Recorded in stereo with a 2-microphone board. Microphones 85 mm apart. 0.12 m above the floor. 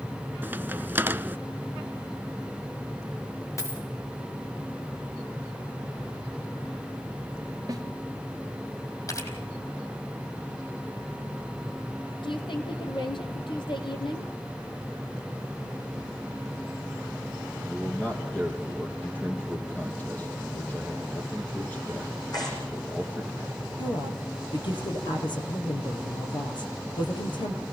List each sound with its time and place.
0.4 s a crack: 25° right (ahead or behind), 0.5 m
3.6 s a dropped coin: 40° left (ahead or behind), 3.5 m
7.7 s a snare drum: 45° right (ahead or behind), 2 m
9.1 s a camera shutter: 40° left (ahead or behind), 4.5 m
12.2 s a woman speaking: 70° left (ahead or behind), 3.5 m
17.6 s a man speaking: 20° left (ahead or behind), 4.5 m
22.3 s tearing paper: 50° left (ahead or behind), 6.5 m
23.8 s a woman speaking: 65° left (ahead or behind), 4 m